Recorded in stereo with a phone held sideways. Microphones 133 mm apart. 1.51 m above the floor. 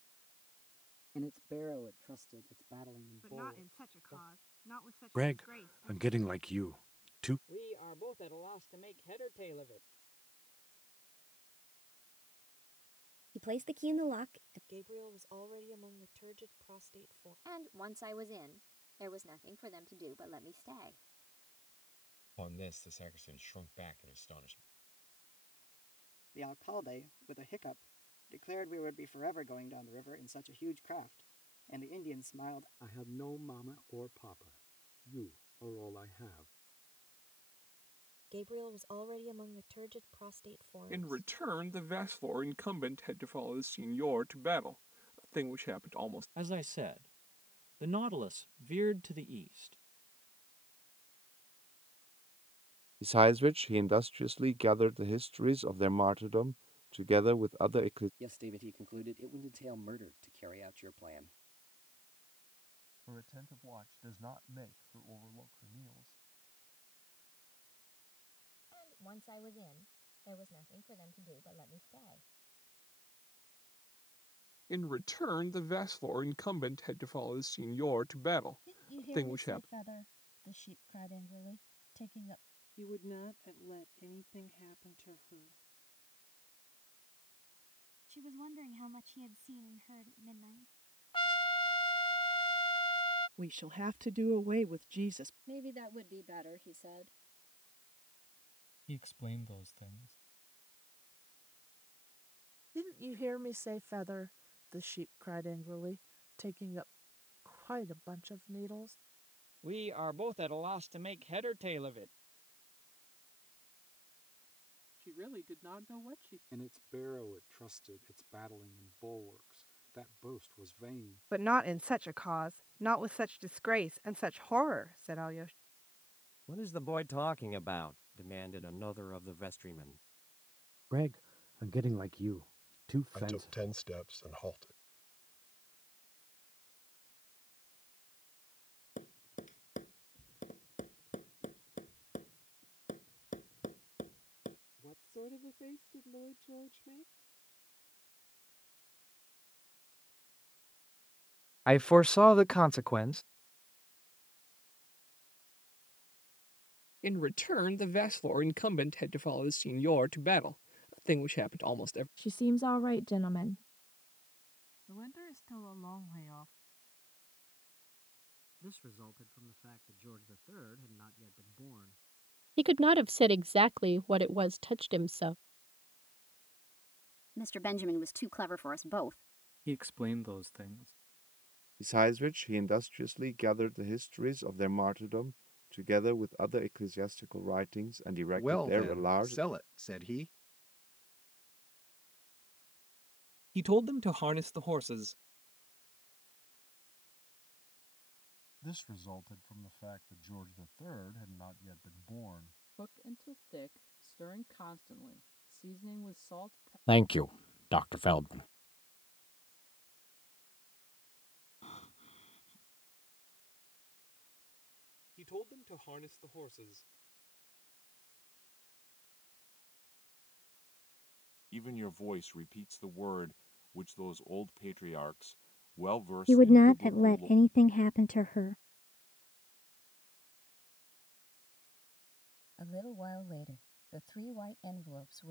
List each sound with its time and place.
1.1 s a man speaking: centre (ahead or behind); by 4.2 s 50° right (ahead or behind)
3.2 s a woman speaking: 10° left (ahead or behind)
5.2 s a man speaking: 5° right (ahead or behind)
7.5 s a man speaking: 70° left (ahead or behind)
13.3 s a woman speaking: 70° right (ahead or behind)
14.7 s a woman speaking: 55° right (ahead or behind)
17.4 s a woman speaking: 30° right (ahead or behind)
22.4 s a man speaking: 65° left (ahead or behind)
26.4 s a man speaking: 75° left (ahead or behind)
32.8 s a man speaking: 20° left (ahead or behind)
38.3 s a woman speaking: 45° right (ahead or behind)
40.9 s a man speaking: 20° right (ahead or behind)
46.4 s a man speaking: 70° right (ahead or behind)
53.0 s a man speaking: 45° right (ahead or behind)
58.2 s a man speaking: 70° right (ahead or behind)
63.1 s a man speaking: 30° right (ahead or behind)
68.7 s a woman speaking: 30° left (ahead or behind)
74.7 s a man speaking: 25° left (ahead or behind)
78.7 s a woman speaking: 65° left (ahead or behind)
82.8 s a woman speaking: 85° left
88.1 s a woman speaking: 60° right (ahead or behind)
91.1 s a trumpet: 40° left (ahead or behind)
93.4 s a woman speaking: 70° right (ahead or behind)
95.5 s a woman speaking: 85° right
98.9 s a man speaking: 60° left (ahead or behind)
102.8 s a woman speaking: 20° right (ahead or behind)
109.6 s a man speaking: 55° right (ahead or behind)
115.0 s a woman speaking: 15° right (ahead or behind)
116.5 s a man speaking: 5° right (ahead or behind)
121.3 s a woman speaking: 10° right (ahead or behind)
126.5 s a man speaking: 15° left (ahead or behind)
130.9 s a man speaking: 30° right (ahead or behind)
133.1 s a man speaking: 5° left (ahead or behind)
139.0 s tapping: 70° left (ahead or behind)
144.8 s a woman speaking: 80° left
151.7 s a man speaking: 5° left (ahead or behind)
157.0 s a man speaking: 80° left
162.2 s a woman speaking: 35° left (ahead or behind)
164.9 s a woman speaking: 20° left (ahead or behind)
168.6 s a man speaking: 15° right (ahead or behind)
172.6 s a woman speaking: 45° right (ahead or behind)
177.4 s a woman speaking: 20° left (ahead or behind)
179.7 s a man speaking: 15° right (ahead or behind)
181.8 s a man speaking: 85° right
188.4 s a man speaking: 5° left (ahead or behind)
193.6 s a man speaking: 50° right (ahead or behind)
198.6 s a man speaking: 35° left (ahead or behind)
202.8 s a woman speaking: 35° left (ahead or behind)
206.9 s a man speaking: 40° left (ahead or behind)
211.6 s breathing: 55° left (ahead or behind)
215.2 s a man speaking: 80° left
221.5 s a man speaking: 50° left (ahead or behind)
226.3 s a woman speaking: 75° left (ahead or behind)
232.6 s a woman speaking: 30° left (ahead or behind)